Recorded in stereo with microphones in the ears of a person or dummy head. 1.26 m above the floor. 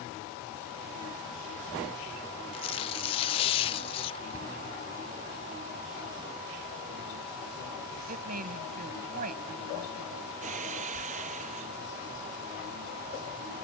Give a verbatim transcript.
It made him feel quite uncomfortable.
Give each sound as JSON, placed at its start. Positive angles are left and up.
{"t": 2.5, "sound": "tearing paper", "side_deg": 25}
{"t": 4.3, "sound": "a cupboard door", "side_deg": -25}
{"t": 8.1, "sound": "a woman speaking", "side_deg": -50}
{"t": 10.4, "sound": "breaking glass", "side_deg": -50}